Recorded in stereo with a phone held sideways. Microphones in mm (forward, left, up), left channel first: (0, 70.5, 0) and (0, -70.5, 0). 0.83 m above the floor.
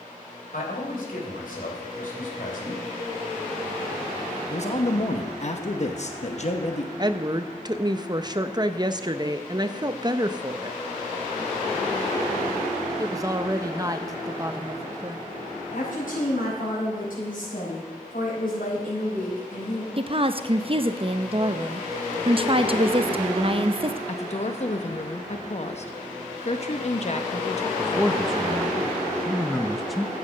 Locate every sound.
0.5 s a man speaking: 70° left (ahead or behind), 3 m
4.5 s a man speaking: 50° left (ahead or behind), 0.9 m
7.0 s a woman speaking: 30° right (ahead or behind), 0.6 m
13.0 s a man speaking: 25° right (ahead or behind), 0.7 m
15.7 s a woman speaking: 65° left (ahead or behind), 6 m
20.0 s a woman speaking: 40° right (ahead or behind), 0.6 m
24.1 s a woman speaking: 50° left (ahead or behind), 1.0 m
27.8 s a man speaking: centre (ahead or behind), 0.5 m